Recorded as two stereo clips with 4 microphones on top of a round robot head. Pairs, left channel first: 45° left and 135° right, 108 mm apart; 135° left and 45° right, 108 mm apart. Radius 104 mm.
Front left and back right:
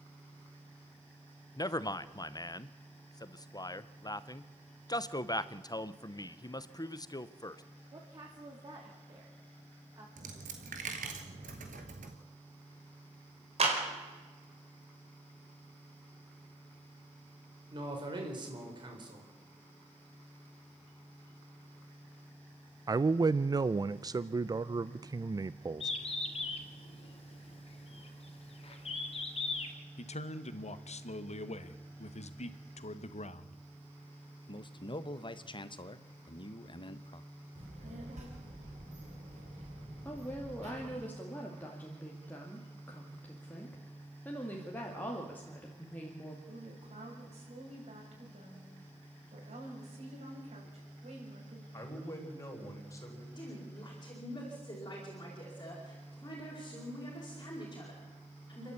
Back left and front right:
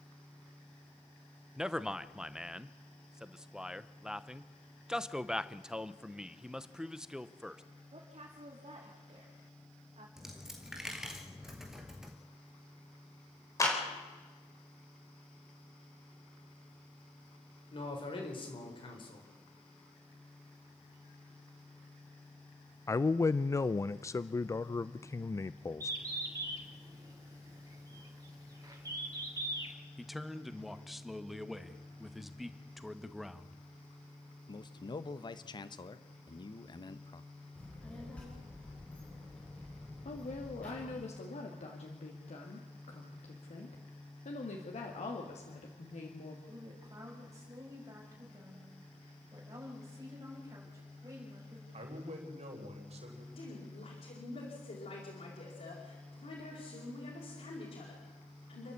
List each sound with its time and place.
1.6 s a man speaking: 35° left, 0.9 m
7.9 s a woman speaking: 80° right, 2.5 m
10.2 s a dropped coin: 130° right, 1.4 m
13.6 s a clap: 165° right, 4.5 m
17.7 s a man speaking: straight behind, 4.5 m
22.9 s a man speaking: 175° right, 0.6 m
25.8 s a bird: 10° left, 2.5 m
30.0 s a man speaking: 40° left, 1.2 m
34.5 s a man speaking: 85° left, 1.1 m
37.5 s a child speaking: 145° right, 4 m
40.0 s a woman speaking: 120° left, 2.5 m
46.5 s a woman speaking: 110° right, 6.5 m
51.7 s a man speaking: 15° right, 4 m
53.4 s a woman speaking: 105° left, 4.5 m